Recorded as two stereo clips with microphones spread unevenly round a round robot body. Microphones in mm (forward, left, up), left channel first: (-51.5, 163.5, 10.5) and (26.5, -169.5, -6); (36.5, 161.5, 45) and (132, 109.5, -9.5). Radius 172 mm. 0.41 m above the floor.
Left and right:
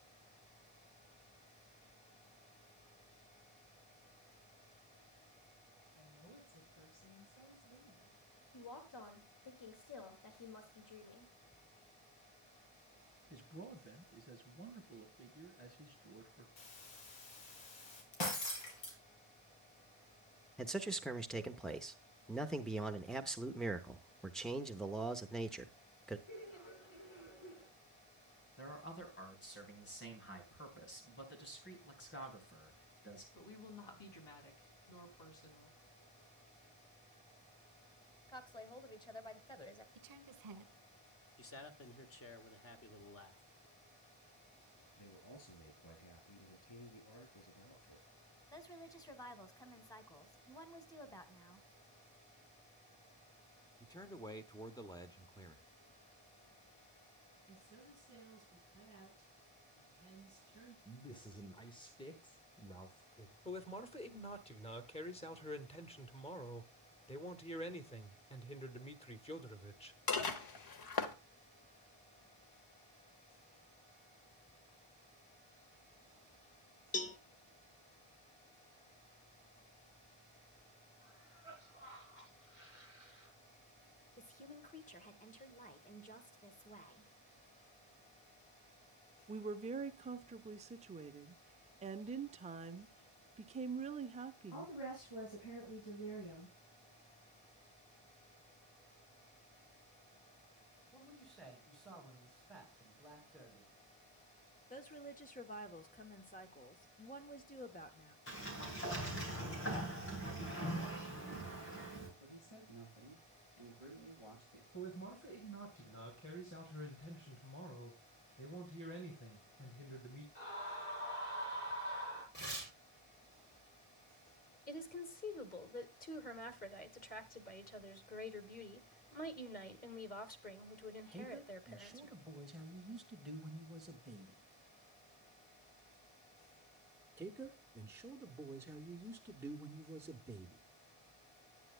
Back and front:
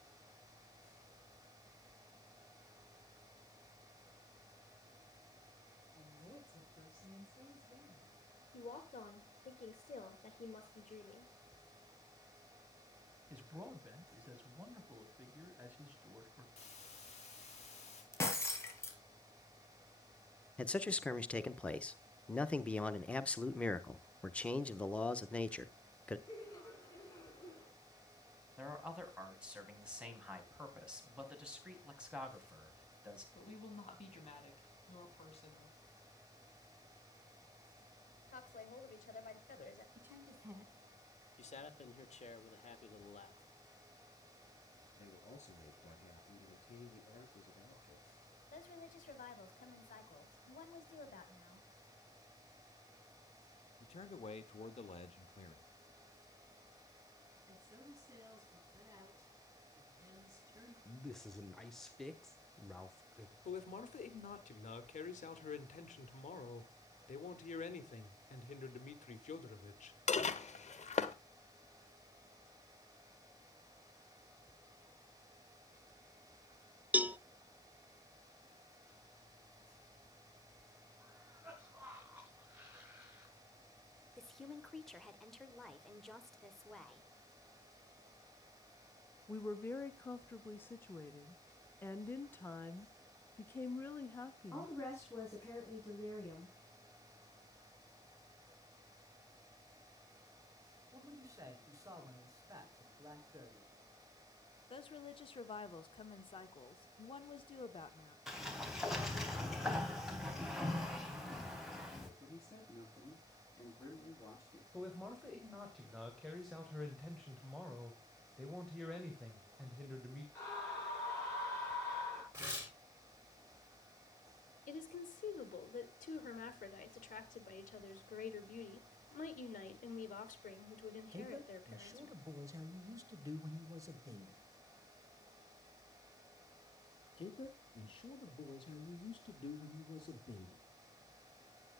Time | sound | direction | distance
5.9 | a woman speaking | 85° left | 9.5 m
8.5 | a woman speaking | 120° left | 1.9 m
13.3 | a man speaking | 35° left | 3 m
16.6 | a hiss | 125° left | 4 m
18.1 | breaking glass | 85° left | 4 m
20.6 | a man speaking | 10° left | 0.8 m
26.3 | laughter | 90° left | 4.5 m
28.6 | a man speaking | 45° left | 4 m
33.4 | a woman speaking | 110° left | 4 m
38.3 | a woman speaking | straight behind | 1.3 m
40.0 | a woman speaking | 75° right | 1.7 m
41.4 | a man speaking | 130° left | 1.6 m
45.0 | a man speaking | 145° left | 6 m
48.5 | a woman speaking | 175° right | 1.3 m
53.8 | a man speaking | 175° left | 0.9 m
57.5 | a woman speaking | 30° left | 6.5 m
60.9 | a man speaking | 30° left | 1.3 m
63.5 | a man speaking | 175° left | 1.2 m
70.1 | dishes clattering | 115° left | 1.2 m
76.9 | a cowbell | 35° left | 0.7 m
81.0 | a cough | 40° left | 5 m
84.2 | a woman speaking | 40° left | 1.8 m
89.3 | a woman speaking | 90° right | 0.8 m
94.5 | a woman speaking | 80° left | 4.5 m
100.9 | a man speaking | 15° left | 3 m
104.7 | a woman speaking | 120° left | 1.0 m
108.3 | a sliding door | 45° left | 4 m
112.2 | a man speaking | 90° left | 9.5 m
114.7 | a man speaking | 50° left | 2.5 m
120.3 | a scream | 75° left | 8.5 m
122.3 | tearing paper | 40° left | 8 m
124.7 | a woman speaking | 165° left | 1.4 m
131.1 | a man speaking | 10° left | 2 m
137.2 | a man speaking | 145° right | 0.9 m